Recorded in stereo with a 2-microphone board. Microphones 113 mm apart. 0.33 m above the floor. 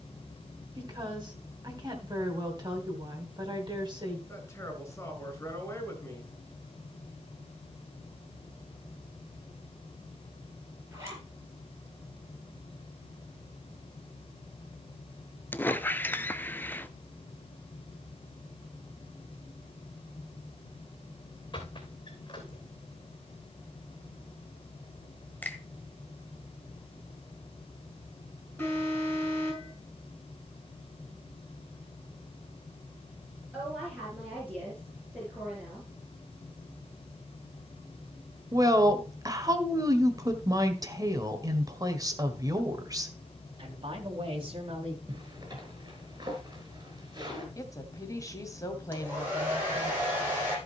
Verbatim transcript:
Because I can't very well tell you why, but I dare say... That terrible sawhorse ran away with me. Oh, I have my ideas, said Coronel. Well, how will you put my tail in place of yours? And by the way, Sir Malik... It's a pity she's so plain looking.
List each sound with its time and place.
0.8 s a woman speaking: 40° right (ahead or behind), 2.5 m
4.3 s a man speaking: 25° left (ahead or behind), 4.5 m
10.9 s a zipper: 25° right (ahead or behind), 5.5 m
15.5 s a squeak: 20° left (ahead or behind), 0.6 m
21.5 s a squeak: 45° left (ahead or behind), 3 m
25.4 s a finger snap: 15° left (ahead or behind), 1.6 m
28.6 s an alarm: 15° left (ahead or behind), 6 m
33.5 s a woman speaking: 10° right (ahead or behind), 4.5 m
38.5 s a woman speaking: 35° right (ahead or behind), 1.6 m
43.6 s a man speaking: 45° right (ahead or behind), 2.5 m
45.1 s a zipper: 35° right (ahead or behind), 4 m
47.5 s a woman speaking: 30° left (ahead or behind), 2.5 m
48.9 s a hair dryer: 20° right (ahead or behind), 7 m